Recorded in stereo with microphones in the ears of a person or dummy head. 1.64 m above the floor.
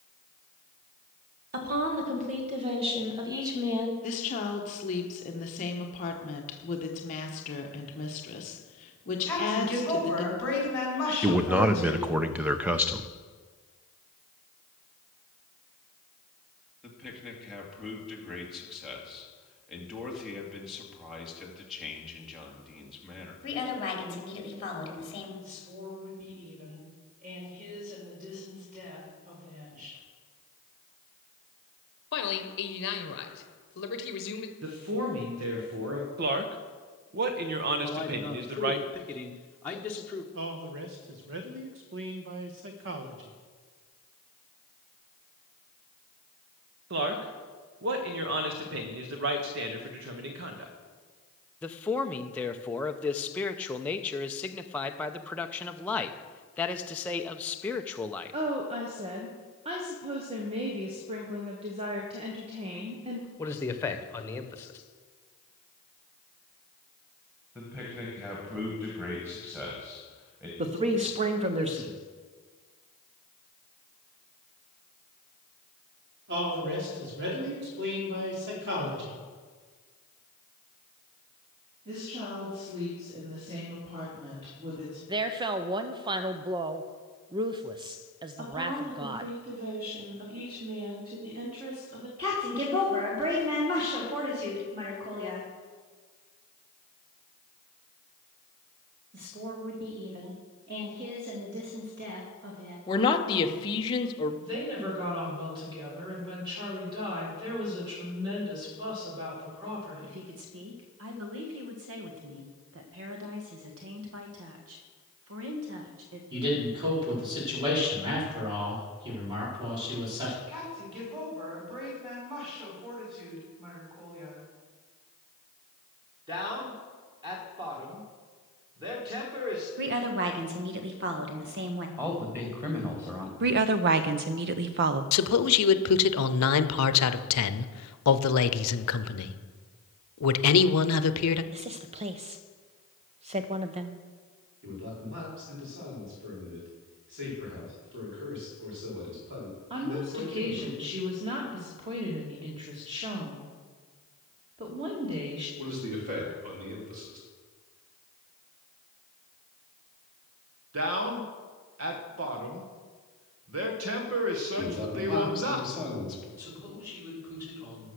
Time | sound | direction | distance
1.5 | a woman speaking | 55° right (ahead or behind) | 2 m
4.0 | a woman speaking | 40° left (ahead or behind) | 1.2 m
9.3 | a woman speaking | 10° left (ahead or behind) | 6.5 m
11.2 | a man speaking | 10° right (ahead or behind) | 0.6 m
16.8 | a man speaking | 5° right (ahead or behind) | 2.5 m
23.4 | a woman speaking | 30° left (ahead or behind) | 3.5 m
25.4 | a woman speaking | 45° right (ahead or behind) | 5 m
32.1 | a man speaking | 60° left (ahead or behind) | 1.1 m
34.6 | a man speaking | 90° right | 1.5 m
36.2 | a man speaking | 55° right (ahead or behind) | 1.0 m
37.8 | a man speaking | 5° left (ahead or behind) | 0.8 m
40.3 | a man speaking | 70° right (ahead or behind) | 1.3 m
46.9 | a man speaking | 75° right (ahead or behind) | 1.3 m
51.6 | a man speaking | 5° left (ahead or behind) | 0.7 m
58.3 | a woman speaking | 35° right (ahead or behind) | 1.2 m
63.4 | a man speaking | 10° left (ahead or behind) | 0.9 m
67.5 | a man speaking | 15° right (ahead or behind) | 1.9 m
70.6 | a man speaking | 40° right (ahead or behind) | 1.0 m
76.3 | a man speaking | 65° right (ahead or behind) | 4 m
81.8 | a woman speaking | 60° right (ahead or behind) | 4 m
85.1 | a woman speaking | 25° right (ahead or behind) | 0.7 m
88.4 | a woman speaking | 55° right (ahead or behind) | 3 m
92.2 | a woman speaking | 55° right (ahead or behind) | 4 m
99.1 | a woman speaking | 60° right (ahead or behind) | 3 m
102.9 | a man speaking | 25° left (ahead or behind) | 1.0 m
104.4 | a woman speaking | 25° right (ahead or behind) | 5 m
110.0 | a woman speaking | 80° right | 1.6 m
116.3 | a man speaking | 30° right (ahead or behind) | 5 m
120.5 | a woman speaking | 35° right (ahead or behind) | 5 m
126.3 | a man speaking | 35° right (ahead or behind) | 2 m
129.8 | a woman speaking | 65° right (ahead or behind) | 1.5 m
132.0 | a man speaking | 20° right (ahead or behind) | 2 m
133.4 | a woman speaking | 60° right (ahead or behind) | 0.8 m
135.1 | a man speaking | 80° left | 0.8 m
141.5 | a woman speaking | 35° right (ahead or behind) | 0.8 m
144.6 | a man speaking | 70° right (ahead or behind) | 4.5 m
149.7 | a woman speaking | 40° right (ahead or behind) | 2 m
155.6 | a man speaking | 50° right (ahead or behind) | 3.5 m
160.7 | a man speaking | 85° right | 1.6 m
164.6 | a man speaking | centre (ahead or behind) | 4 m
166.4 | a man speaking | 15° right (ahead or behind) | 5.5 m